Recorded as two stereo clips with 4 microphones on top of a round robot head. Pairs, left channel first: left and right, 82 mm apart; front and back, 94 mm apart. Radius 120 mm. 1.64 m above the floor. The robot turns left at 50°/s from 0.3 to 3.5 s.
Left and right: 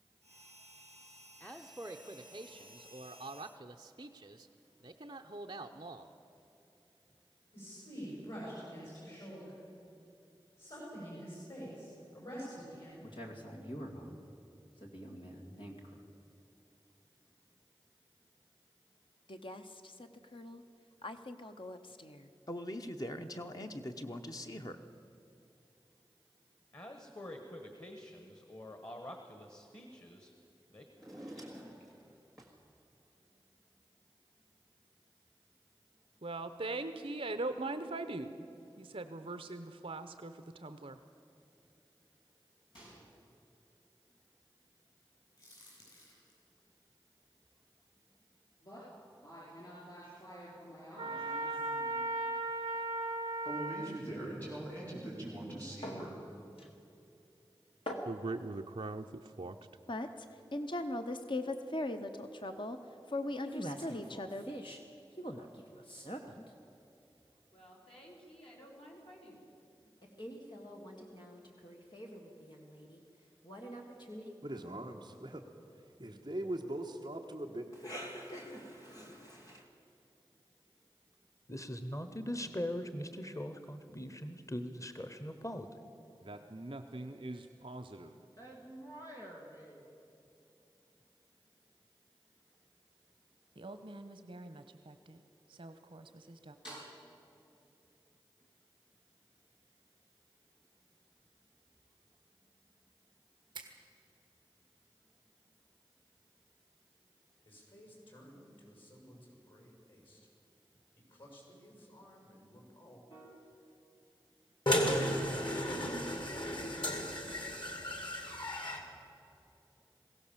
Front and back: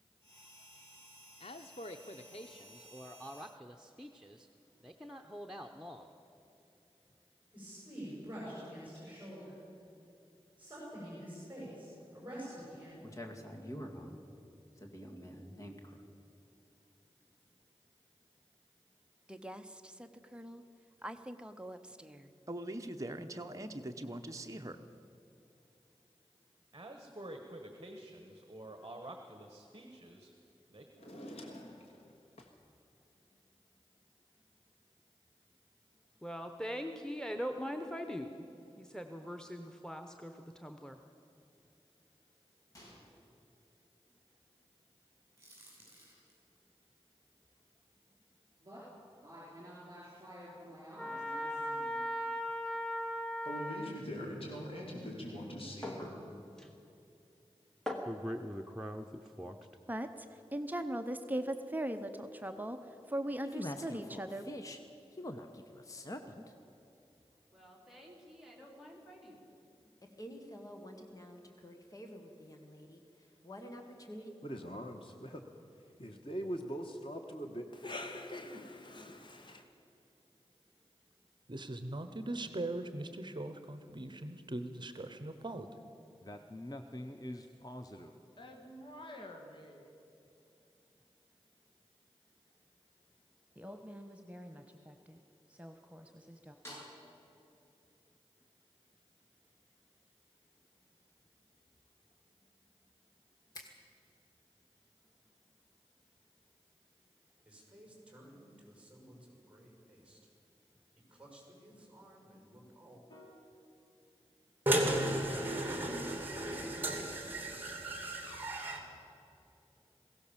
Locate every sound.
1.4 s a man speaking: 10° left, 0.5 m; by 6.1 s 95° right, 0.5 m
7.5 s a woman speaking: 110° left, 6.5 m
13.0 s a man speaking: 55° left, 2 m
19.3 s a woman speaking: 100° left, 1.0 m
22.5 s a man speaking: 125° left, 0.8 m
26.7 s a man speaking: 135° left, 1.4 m
31.0 s a drawer: straight ahead, 1.5 m
36.2 s a woman speaking: 85° right, 0.7 m
42.8 s a microwave: 55° left, 9 m
45.4 s a crack: 115° left, 9.5 m
48.6 s a woman speaking: 125° left, 5 m
51.0 s a trumpet: 65° right, 1.2 m
53.5 s a man speaking: 15° left, 5 m
55.8 s a clink: 85° left, 1.5 m
58.0 s a man speaking: 95° right, 0.5 m
59.9 s a woman speaking: 110° left, 0.8 m
63.4 s a man speaking: 50° left, 0.8 m
67.5 s a woman speaking: 90° left, 4.5 m
70.0 s a woman speaking: 50° left, 1.9 m
74.4 s a man speaking: 45° right, 1.1 m
77.7 s a cough: 35° left, 1.9 m
81.5 s a man speaking: 140° left, 1.0 m
86.2 s a man speaking: 60° right, 0.6 m
88.4 s a woman speaking: 35° left, 1.9 m
93.5 s a woman speaking: 100° right, 0.9 m
96.7 s a snare drum: 65° left, 9 m
103.5 s a finger snap: 55° right, 1.6 m
107.5 s a man speaking: 100° left, 6 m
113.1 s a piano: 45° left, 3.5 m
114.7 s a drill: 110° left, 2.5 m